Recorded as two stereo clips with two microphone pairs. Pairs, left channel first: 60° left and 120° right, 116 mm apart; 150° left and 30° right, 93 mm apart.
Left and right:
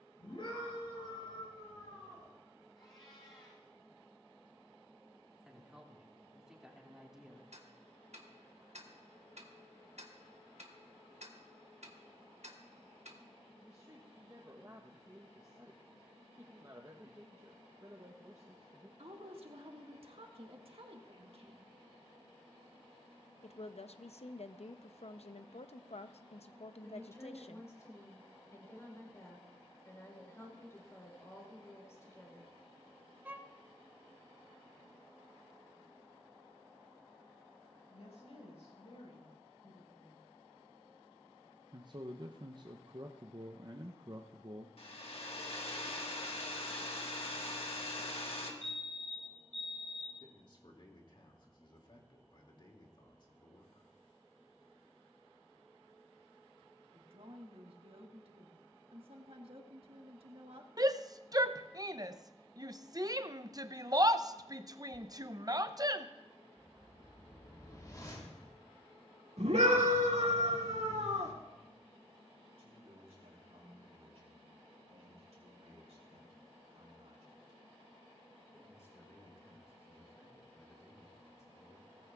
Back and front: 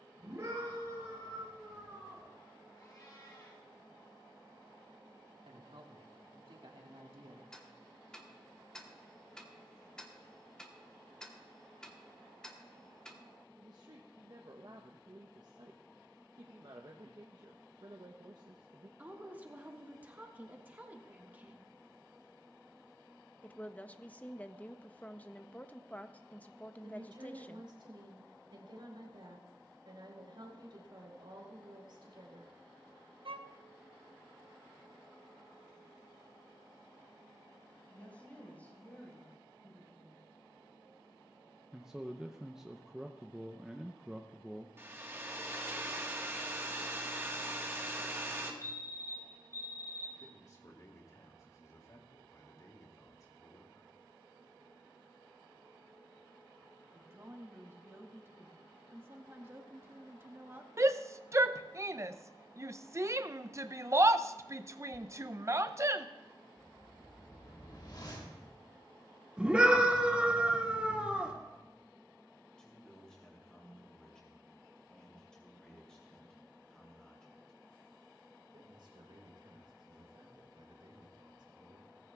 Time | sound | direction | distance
0.2 | a scream | 25° left | 5.5 m
2.8 | a cat meowing | 105° left | 5 m
5.5 | a woman speaking | 35° right | 2.5 m
7.5 | ticking | 130° right | 1.2 m
13.6 | a woman speaking | 60° right | 0.9 m
19.0 | a woman speaking | 100° right | 1.5 m
23.4 | a woman speaking | 80° left | 0.6 m
26.8 | a woman speaking | 5° right | 4 m
33.2 | a violin | 45° right | 0.6 m
37.9 | a woman speaking | 80° left | 5 m
41.7 | a man speaking | 110° right | 0.6 m
44.8 | a hair dryer | 30° left | 1.5 m
48.6 | a fire alarm | 155° right | 3 m
50.2 | a man speaking | 100° left | 2.5 m
56.9 | a woman speaking | 95° right | 1.6 m
60.8 | a shout | 80° right | 0.5 m
66.6 | a whoosh | 115° left | 3 m
69.4 | a scream | 110° right | 2 m
72.6 | a man speaking | 130° right | 3 m
78.5 | a man speaking | 5° right | 3.5 m